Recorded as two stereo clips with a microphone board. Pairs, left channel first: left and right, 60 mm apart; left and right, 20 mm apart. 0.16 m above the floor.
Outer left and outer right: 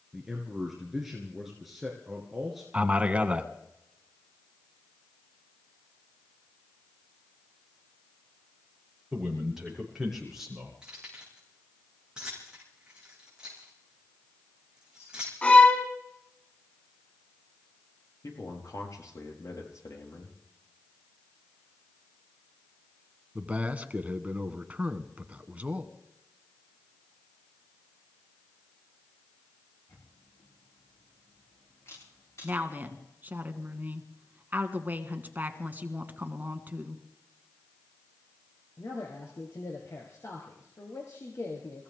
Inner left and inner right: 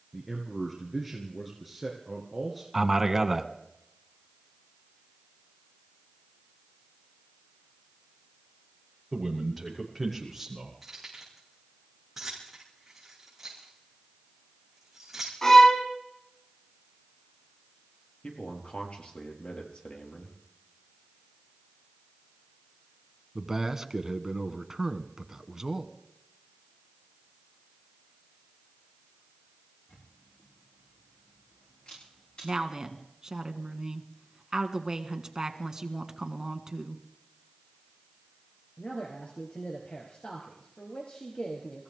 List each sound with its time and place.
0.1 s a man speaking: 5° right (ahead or behind), 2.5 m
2.7 s a man speaking: 20° right (ahead or behind), 1.2 m
9.1 s a man speaking: 5° right (ahead or behind), 8.5 m
10.8 s keys jangling: 15° right (ahead or behind), 7 m
15.4 s a violin: 25° left (ahead or behind), 3 m
18.2 s a man speaking: 60° left (ahead or behind), 4 m
23.4 s a man speaking: 25° right (ahead or behind), 1.2 m
29.9 s a camera shutter: 50° left (ahead or behind), 9 m
32.4 s a woman speaking: 30° right (ahead or behind), 1.5 m
38.8 s a man speaking: 55° left (ahead or behind), 3 m